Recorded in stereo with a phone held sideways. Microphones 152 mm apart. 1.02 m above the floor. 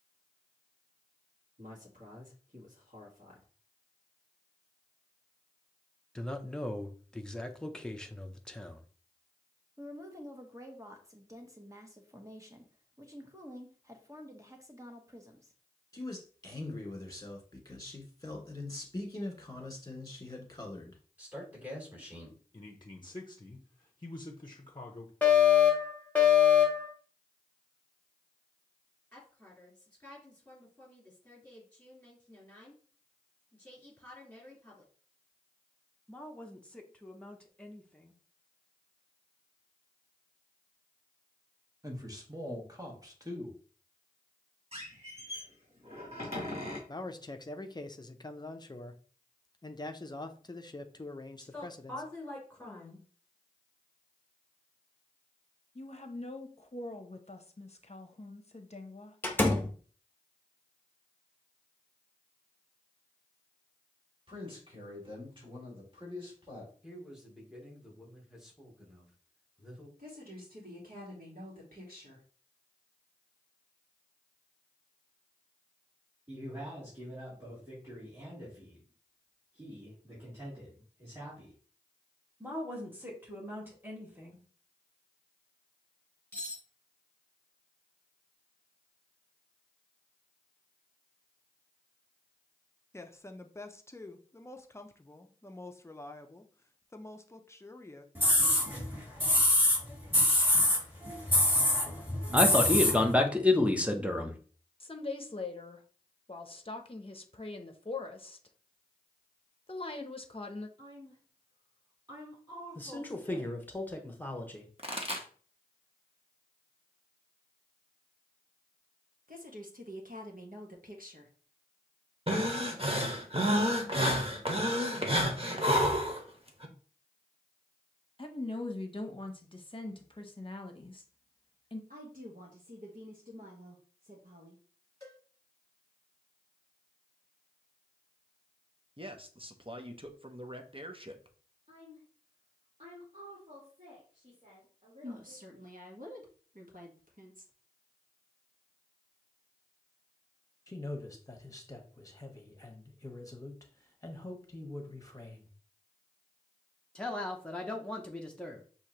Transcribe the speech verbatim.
To my surprise, he was horrified. Do not know the exact location of the town. We were moving over gray rocks of dense and massive formation, which in cooling had formed into hexagonal prisms. She was angry with herself because she felt that in speaking of Coniston, she had colored. Start the gas machine. In eighteen sixty, he was at the Chicago... F. Carter subscribed and sworn before me this third day of June, nineteen oh nine. J E. Potter, Notary Public. Ma wasn't sick to amount to anything. And for small cops, too. Bowers checks every case as it comes on shore and dashes off to the ship to arrange the precedence. Oddly like crime. You have no quarrel with us, Miss Calhoun, said Dengwa. Prince carried them to one of the prettiest platforms. Here was the beginning the woman had spoken of. Little visitors to the academy know the picture. He who has given up both victory and defeat, he, the contented, is happy. Ma wasn't sick to amount to anything. Yes, and the best too. The most comfortable, the most reliable, the most luxurious. I thought he had gone back to Italy, said Durham. Some days later, while stalking his prey in the forest, the lion was caught in the... I'm... I'm awful. The central figure of Toltec mythology. Visitors to the academy know the picture. Heaven knows we don't want to descend to personalities. And I do want to see the Venus de Milo, said Polly. Yes, the supply you took from the wrecked airship. I'm... I'm awful sick, she said, a little... Most certainly I would, replied the prince. She noticed that his step was heavy and irresolute, and hoped he would refrain. Tell Alf that I don't want to be disturbed.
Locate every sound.
1.6 s a man speaking: 60° right (ahead or behind), 1.4 m
6.2 s a man speaking: 5° left (ahead or behind), 0.6 m
9.8 s a woman speaking: 20° right (ahead or behind), 0.9 m
15.9 s a man speaking: 25° left (ahead or behind), 1.4 m
21.2 s a man speaking: 10° right (ahead or behind), 3 m
22.5 s a man speaking: 30° left (ahead or behind), 0.7 m
25.2 s a fire alarm: 10° left (ahead or behind), 1.1 m
29.1 s a woman speaking: 10° left (ahead or behind), 3.5 m
36.1 s a woman speaking: 5° left (ahead or behind), 0.7 m
41.8 s a man speaking: 25° right (ahead or behind), 1.1 m
44.7 s a squeak: 40° right (ahead or behind), 2.5 m
46.9 s a man speaking: 25° left (ahead or behind), 0.5 m
51.4 s a woman speaking: 5° left (ahead or behind), 3.5 m
55.8 s a woman speaking: 45° left (ahead or behind), 0.7 m
59.2 s a door slam: 10° left (ahead or behind), 0.9 m
64.3 s a man speaking: 35° right (ahead or behind), 2.5 m
66.8 s a man speaking: 5° right (ahead or behind), 1.4 m
70.0 s a woman speaking: 75° right (ahead or behind), 1.6 m
76.3 s a man speaking: 20° right (ahead or behind), 2.5 m
82.4 s a woman speaking: 15° right (ahead or behind), 1.8 m
86.3 s cutlery clinking: 10° left (ahead or behind), 3 m
92.9 s a woman speaking: 20° left (ahead or behind), 0.5 m
98.2 s a scream: 15° right (ahead or behind), 2.5 m
102.3 s a man speaking: 10° right (ahead or behind), 0.8 m
104.8 s a woman speaking: 35° left (ahead or behind), 0.7 m
110.8 s a woman speaking: 25° right (ahead or behind), 3.5 m
112.8 s a man speaking: 10° left (ahead or behind), 0.9 m
114.8 s a pop: 40° right (ahead or behind), 0.8 m
119.3 s a woman speaking: 70° right (ahead or behind), 1.1 m
122.3 s breathing: 40° right (ahead or behind), 0.8 m
128.2 s a woman speaking: 35° left (ahead or behind), 0.9 m
131.9 s a woman speaking: 65° right (ahead or behind), 1.0 m
135.0 s a cowbell: 20° left (ahead or behind), 1.6 m
139.0 s a man speaking: 35° right (ahead or behind), 0.7 m
141.7 s a woman speaking: 45° right (ahead or behind), 1.9 m
145.0 s a woman speaking: 65° right (ahead or behind), 1.2 m
150.7 s a man speaking: 25° left (ahead or behind), 1.1 m
156.9 s a man speaking: 5° left (ahead or behind), 0.6 m